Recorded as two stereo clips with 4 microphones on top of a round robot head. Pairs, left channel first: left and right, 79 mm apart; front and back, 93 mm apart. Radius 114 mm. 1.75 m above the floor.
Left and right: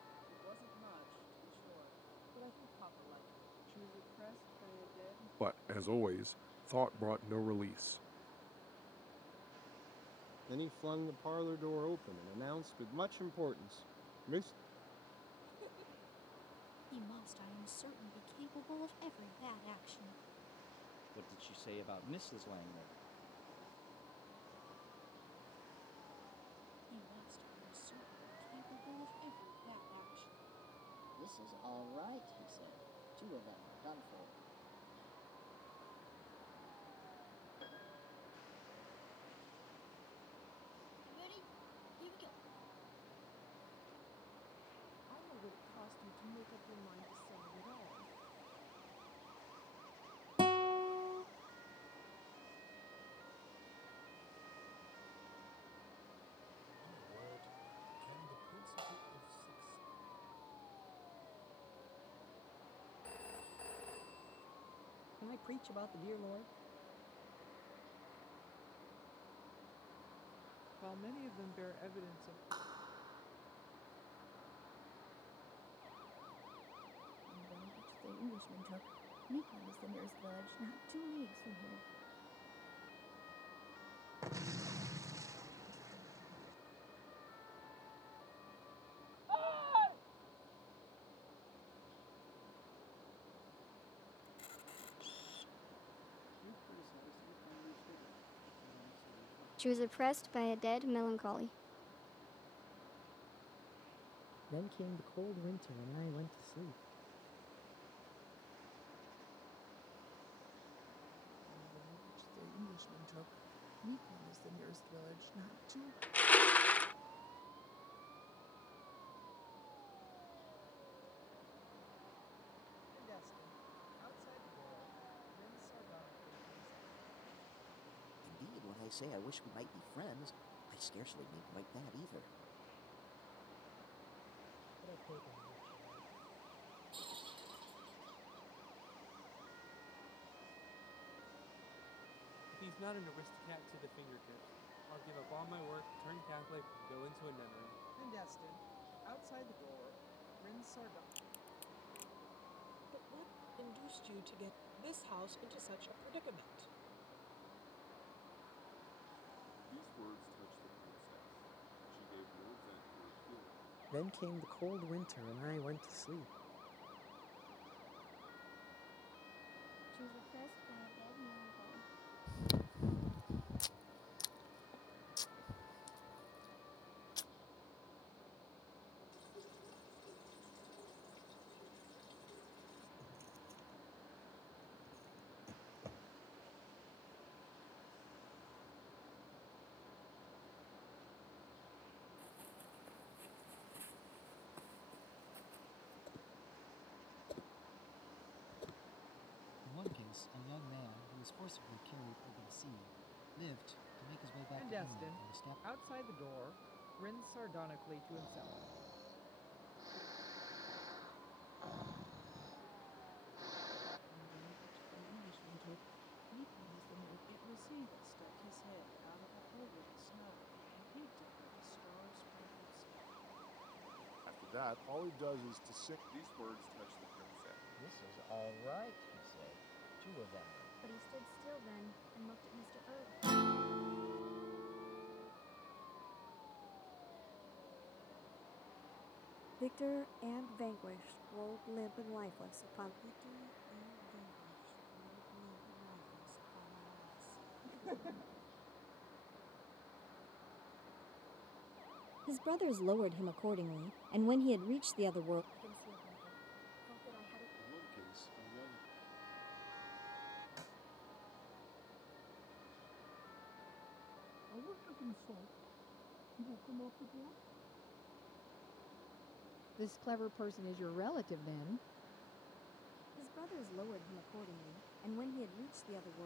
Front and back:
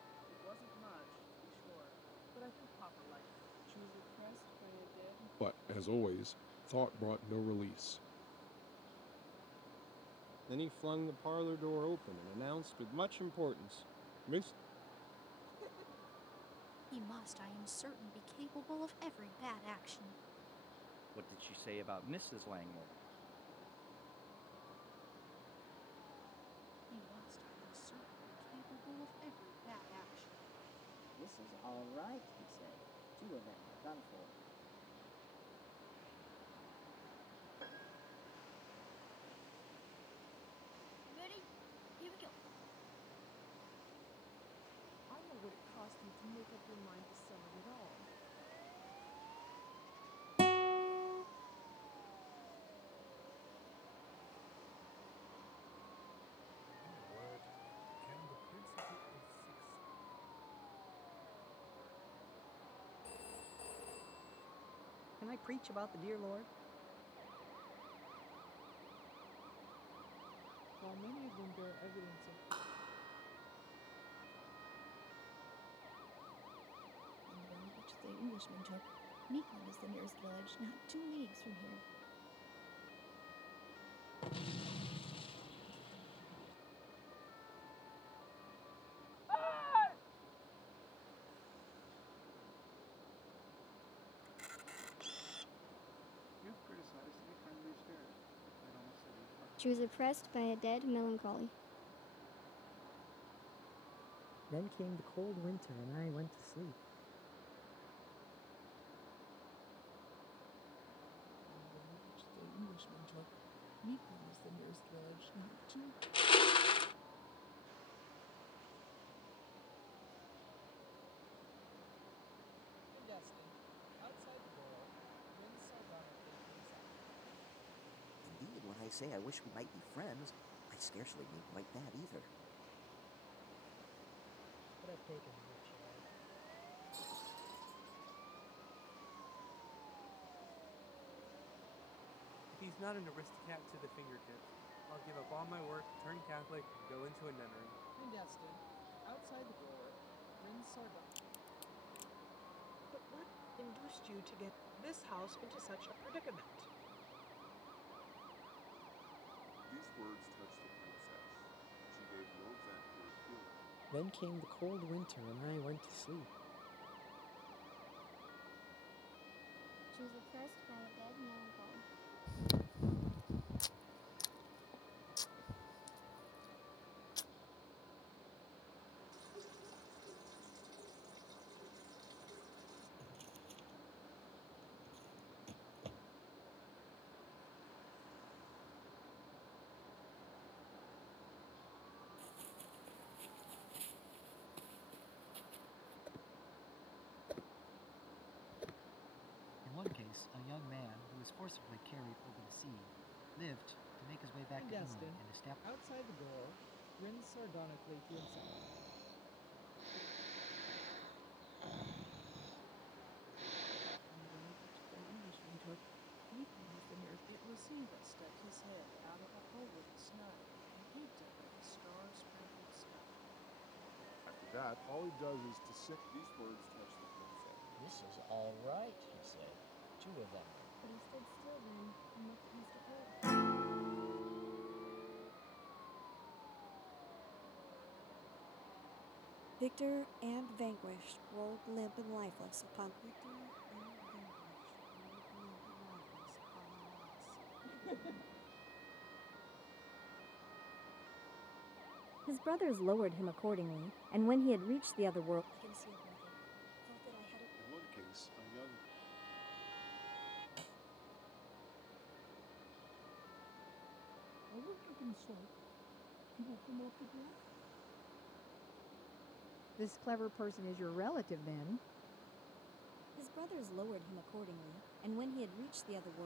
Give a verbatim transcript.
It wasn't much, to be sure, but I think Papa liked it. She was impressed Freya did. But, as always, thought brought no release. Then he flung the parlor door open and announced with much importance, Miss... He must, I am certain, be capable of every bad action. What did she say about Missus Langmore? He must, I am certain, be capable of every bad action. This is all right, he said. Two of them are done for. Ready? Here we go. I know what it cost you to make up your mind to sell it at all. In a word, can the principle of success... Can I preach about the dear Lord? While many of them bear evidence of... which the Englishman took. Meekow is the nearest village, not two leagues from here. You criticized the friendly spirit. She was oppressed by a dead melancholy. Then came the cold winter, and I went to sleep. The Englishman took. Meekow is the nearest village, not two. Dustin, outside the world, winds sardonically. Indeed, when I say I wish we might be friends, I scarcely mean quite that either. But I've taken it. He's not an aristocrat to the fingertips. I'll give up all my work, turn Catholic, and go into a nunnery. And Destin, outside the door, grins sardonic. But what induced you to get this house into such a predicament? These words touched the princess. She gave no vent to her feelings. Then came the cold winter, and I went to sleep. She was oppressed by a dead melancholy. In one case, a young man who was forcibly carried over the sea lived to make his way back and to Destin, England and establish... outside the door, grins sardonically to himself. The Englishman took. Meekow was the nearest. It was he that stuck his head out of a hole in the snow and peeped at the star-sprinkled sky. After that, all he does is to sit. These words touch the princess. This is all right, he said. Two of them. But he stood still then and looked at Mister Oak. Victor and vanquished rolled limp and lifeless upon Victor and vanquished rolled limp and lifeless upon the rocks. His brothers lowered him accordingly, and when he had reached the other world, I can see it, brother. Thought that I had it. In one case, a young. I will consult. You will come off the door? This clever person is your relative, then. His brothers lowered him accordingly, and when he had reached the other world,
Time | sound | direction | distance
0.3 | a woman speaking | 85° right | ?
3.7 | a woman speaking | 175° left | ?
5.4 | a man speaking | 25° right | ?
10.5 | a man speaking | 135° right | ?
15.4 | laughter | 120° right | ?
16.9 | a woman speaking | 90° left | ?
21.1 | a man speaking | 110° left | ?
26.9 | a woman speaking | 85° right | ?
31.2 | a man speaking | 70° right | ?
37.6 | a piano | 120° left | ?
41.0 | a child speaking | 75° left | ?
45.1 | a woman speaking | 65° left | ?
50.4 | a guitar | 135° right | ?
56.8 | a man speaking | 70° right | ?
58.8 | a clap | 70° right | ?
63.0 | a phone ringing | 15° left | ?
65.2 | a man speaking | 100° left | ?
70.8 | a woman speaking | 10° left | ?
72.5 | a clap | 135° right | ?
77.3 | a woman speaking | 160° right | ?
84.2 | an explosion | 40° right | ?
89.3 | a scream | 80° right | ?
94.2 | a camera shutter | 95° left | ?
96.4 | a man speaking | 100° left | ?
99.6 | a woman speaking | 5° left | ?
104.5 | a man speaking | 65° left | ?
111.5 | a woman speaking | 45° right | ?
116.0 | crushing | 25° left | ?
122.9 | a woman speaking | 150° left | ?
128.2 | a man speaking | 60° left | ?
134.8 | a man speaking | 85° left | ?
136.9 | breaking glass | 115° right | ?
142.5 | a man speaking | 65° left | ?
148.0 | a woman speaking | 40° left | ?
151.1 | a crack | 25° left | ?
152.9 | a woman speaking | 95° right | ?
159.7 | a man speaking | 125° left | ?
163.9 | a man speaking | 30° left | ?
169.9 | a woman speaking | 130° left | ?
172.3 | chewing | 50° left | ?
179.1 | dripping | 130° left | ?
183.0 | a drawer | 155° right | ?
192.2 | running footsteps | 165° right | ?
196.1 | a whoosh | 105° left | ?
199.7 | a man speaking | 75° left | ?
204.6 | a woman speaking | 20° right | ?
208.1 | snoring | 155° right | ?
214.1 | a woman speaking | 105° left | ?
217.3 | a woman speaking | 135° left | ?
224.3 | a man speaking | 60° right | ?
226.1 | a man speaking | 10° right | ?
227.8 | a man speaking | 165° left | ?
230.8 | a woman speaking | 5° right | ?
233.2 | a guitar | 70° right | ?
239.6 | a woman speaking | 160° left | ?
243.0 | a woman speaking | 95° right | ?
247.6 | laughter | 35° right | ?
252.3 | a woman speaking | 105° right | ?
255.5 | a woman speaking | 165° right | ?
257.6 | a man speaking | 90° left | ?
258.9 | a violin | 145° right | ?
260.6 | a snare drum | 145° right | ?
264.5 | a man speaking | 160° right | ?
269.8 | a woman speaking | 60° left | ?
273.2 | a woman speaking | 155° left | ?